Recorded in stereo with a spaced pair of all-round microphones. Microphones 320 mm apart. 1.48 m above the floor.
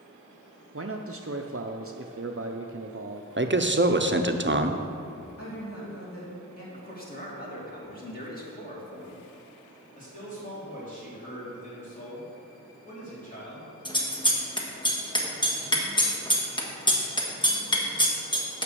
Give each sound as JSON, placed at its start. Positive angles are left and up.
{"t": 0.7, "sound": "a man speaking", "side_deg": -45, "distance_m": 0.5}
{"t": 3.4, "sound": "a man speaking", "side_deg": -35, "distance_m": 0.7}
{"t": 5.4, "sound": "a woman speaking", "side_deg": 45, "distance_m": 3.0}
{"t": 6.7, "sound": "a man speaking", "side_deg": 30, "distance_m": 2.5}
{"t": 9.9, "sound": "a man speaking", "side_deg": 25, "distance_m": 4.0}
{"t": 13.8, "sound": "scissors", "side_deg": 15, "distance_m": 1.3}